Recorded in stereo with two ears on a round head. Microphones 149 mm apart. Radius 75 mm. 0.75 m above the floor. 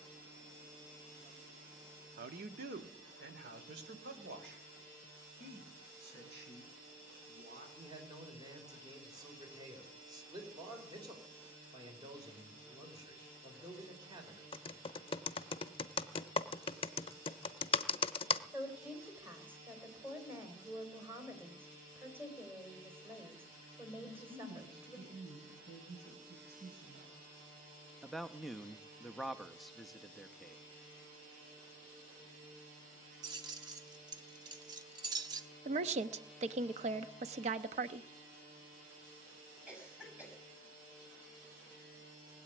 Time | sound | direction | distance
2.2 | a man speaking | 60° right (ahead or behind) | 1.1 m
7.8 | a man speaking | 25° right (ahead or behind) | 3.5 m
14.5 | typing on a keyboard | 30° left (ahead or behind) | 0.6 m
18.5 | a woman speaking | 15° right (ahead or behind) | 3 m
24.0 | a woman speaking | 85° right | 4 m
28.0 | a man speaking | centre (ahead or behind) | 0.5 m
33.2 | keys jangling | 25° right (ahead or behind) | 1.1 m
35.6 | a woman speaking | 40° right (ahead or behind) | 0.7 m
39.7 | a cough | 10° right (ahead or behind) | 6.5 m